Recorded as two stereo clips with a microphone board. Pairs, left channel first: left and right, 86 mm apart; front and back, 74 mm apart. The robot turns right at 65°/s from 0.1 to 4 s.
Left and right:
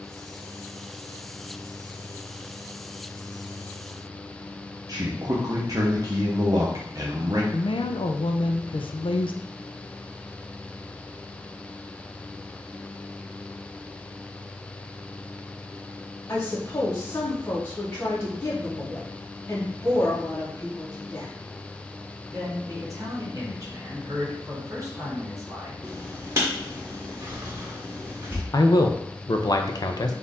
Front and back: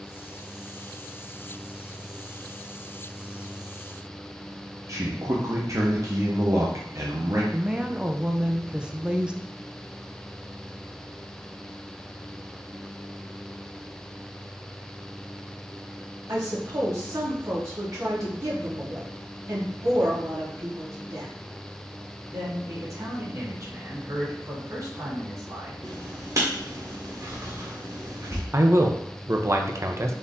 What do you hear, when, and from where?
4.9 s a man speaking: 135° right, 0.7 m
7.5 s a woman speaking: 105° left, 0.5 m
16.3 s a woman speaking: 150° left, 1.1 m
22.3 s a man speaking: 140° right, 2.5 m
25.8 s writing: 140° right, 1.6 m
28.5 s a man speaking: 130° left, 0.6 m